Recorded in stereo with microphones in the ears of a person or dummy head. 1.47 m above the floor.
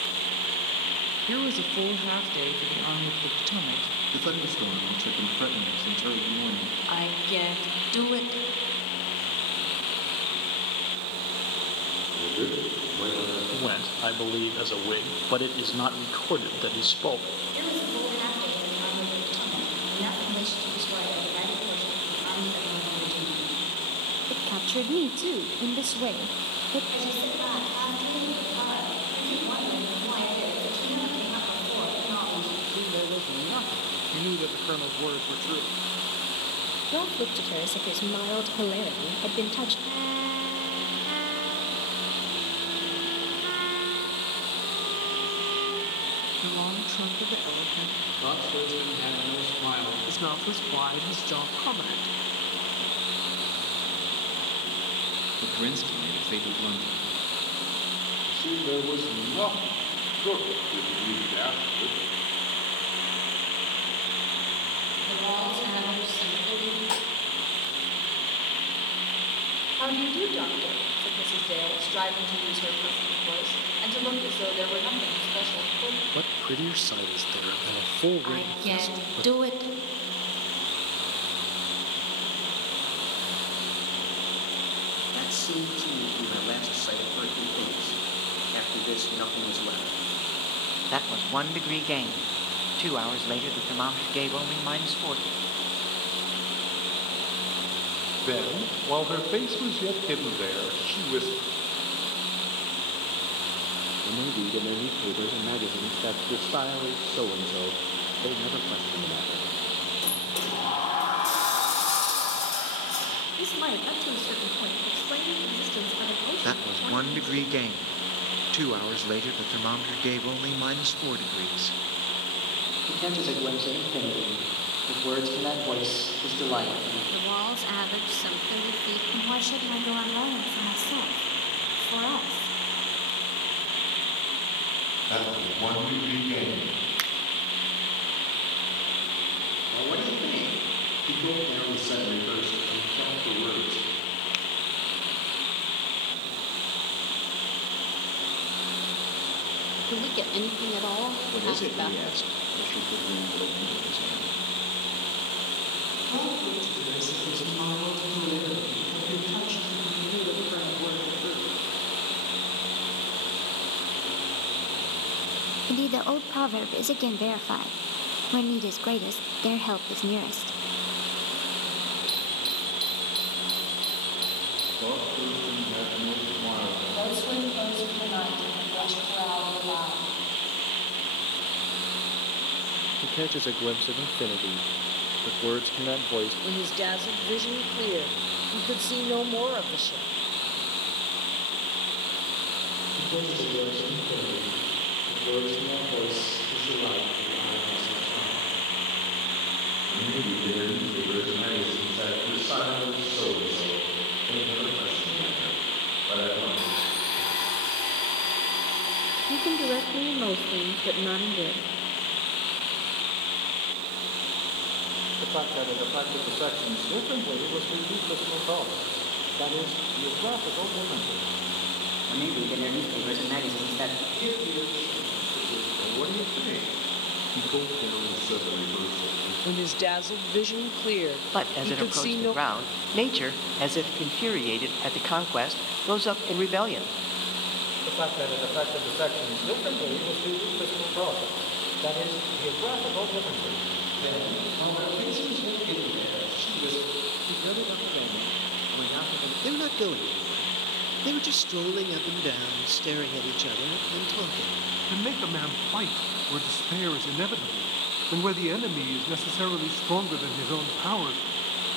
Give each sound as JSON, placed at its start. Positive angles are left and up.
{"t": 1.3, "sound": "a woman speaking", "side_deg": -60, "distance_m": 1.2}
{"t": 4.1, "sound": "a man speaking", "side_deg": -75, "distance_m": 1.6}
{"t": 6.9, "sound": "a woman speaking", "side_deg": 70, "distance_m": 2.5}
{"t": 12.1, "sound": "a man speaking", "side_deg": -15, "distance_m": 4.0}
{"t": 13.5, "sound": "a man speaking", "side_deg": 25, "distance_m": 1.3}
{"t": 17.5, "sound": "a woman speaking", "side_deg": -60, "distance_m": 6.5}
{"t": 24.3, "sound": "a woman speaking", "side_deg": -25, "distance_m": 0.6}
{"t": 26.9, "sound": "a woman speaking", "side_deg": -75, "distance_m": 8.0}
{"t": 32.6, "sound": "a man speaking", "side_deg": -70, "distance_m": 1.2}
{"t": 34.1, "sound": "a man speaking", "side_deg": -50, "distance_m": 0.9}
{"t": 36.9, "sound": "a woman speaking", "side_deg": 30, "distance_m": 1.7}
{"t": 39.9, "sound": "a violin", "side_deg": -55, "distance_m": 1.2}
{"t": 46.4, "sound": "a woman speaking", "side_deg": -70, "distance_m": 1.4}
{"t": 48.2, "sound": "a man speaking", "side_deg": 60, "distance_m": 5.0}
{"t": 50.1, "sound": "a woman speaking", "side_deg": 85, "distance_m": 1.2}
{"t": 55.4, "sound": "a man speaking", "side_deg": -55, "distance_m": 2.5}
{"t": 58.3, "sound": "a man speaking", "side_deg": 25, "distance_m": 4.0}
{"t": 65.1, "sound": "a woman speaking", "side_deg": -40, "distance_m": 8.5}
{"t": 66.9, "sound": "dishes clattering", "side_deg": 45, "distance_m": 0.6}
{"t": 69.8, "sound": "a woman speaking", "side_deg": 5, "distance_m": 5.0}
{"t": 76.2, "sound": "a man speaking", "side_deg": -65, "distance_m": 0.8}
{"t": 78.2, "sound": "a woman speaking", "side_deg": -80, "distance_m": 3.0}
{"t": 85.1, "sound": "a man speaking", "side_deg": 80, "distance_m": 3.0}
{"t": 90.9, "sound": "a man speaking", "side_deg": 0, "distance_m": 1.1}
{"t": 98.2, "sound": "a man speaking", "side_deg": -5, "distance_m": 1.6}
{"t": 104.0, "sound": "a man speaking", "side_deg": -30, "distance_m": 1.2}
{"t": 110.0, "sound": "a sliding door", "side_deg": 35, "distance_m": 3.0}
{"t": 113.4, "sound": "a woman speaking", "side_deg": 70, "distance_m": 1.8}
{"t": 116.4, "sound": "a man speaking", "side_deg": -60, "distance_m": 0.7}
{"t": 122.9, "sound": "a man speaking", "side_deg": 5, "distance_m": 4.0}
{"t": 127.1, "sound": "a woman speaking", "side_deg": -70, "distance_m": 1.1}
{"t": 129.1, "sound": "a woman speaking", "side_deg": 75, "distance_m": 2.5}
{"t": 135.1, "sound": "a man speaking", "side_deg": 50, "distance_m": 8.5}
{"t": 137.0, "sound": "a finger snap", "side_deg": -65, "distance_m": 1.5}
{"t": 139.7, "sound": "a man speaking", "side_deg": 80, "distance_m": 4.0}
{"t": 144.3, "sound": "tapping", "side_deg": 60, "distance_m": 1.9}
{"t": 149.9, "sound": "a woman speaking", "side_deg": 30, "distance_m": 1.8}
{"t": 151.3, "sound": "a man speaking", "side_deg": 60, "distance_m": 1.9}
{"t": 156.1, "sound": "a woman speaking", "side_deg": 85, "distance_m": 8.5}
{"t": 160.0, "sound": "a man speaking", "side_deg": 75, "distance_m": 3.0}
{"t": 165.7, "sound": "a woman speaking", "side_deg": 85, "distance_m": 0.6}
{"t": 172.1, "sound": "a doorbell", "side_deg": -25, "distance_m": 3.5}
{"t": 174.8, "sound": "a man speaking", "side_deg": -40, "distance_m": 2.5}
{"t": 176.9, "sound": "a woman speaking", "side_deg": 25, "distance_m": 7.5}
{"t": 183.0, "sound": "a man speaking", "side_deg": 10, "distance_m": 0.6}
{"t": 186.4, "sound": "a woman speaking", "side_deg": -20, "distance_m": 1.1}
{"t": 193.0, "sound": "a man speaking", "side_deg": 60, "distance_m": 6.0}
{"t": 199.9, "sound": "a man speaking", "side_deg": -25, "distance_m": 9.5}
{"t": 206.6, "sound": "a blender", "side_deg": 75, "distance_m": 6.0}
{"t": 209.3, "sound": "a woman speaking", "side_deg": -10, "distance_m": 1.3}
{"t": 215.2, "sound": "a man speaking", "side_deg": -30, "distance_m": 2.0}
{"t": 222.1, "sound": "a man speaking", "side_deg": -20, "distance_m": 3.0}
{"t": 224.1, "sound": "a man speaking", "side_deg": 40, "distance_m": 5.0}
{"t": 225.8, "sound": "a man speaking", "side_deg": 55, "distance_m": 2.0}
{"t": 229.4, "sound": "a woman speaking", "side_deg": 50, "distance_m": 0.6}
{"t": 231.3, "sound": "a man speaking", "side_deg": 0, "distance_m": 0.9}
{"t": 237.9, "sound": "a man speaking", "side_deg": 10, "distance_m": 6.5}
{"t": 244.0, "sound": "a man speaking", "side_deg": -70, "distance_m": 10.0}
{"t": 247.3, "sound": "a man speaking", "side_deg": -80, "distance_m": 2.0}
{"t": 249.4, "sound": "a man speaking", "side_deg": -35, "distance_m": 0.8}
{"t": 254.9, "sound": "a man speaking", "side_deg": -20, "distance_m": 0.8}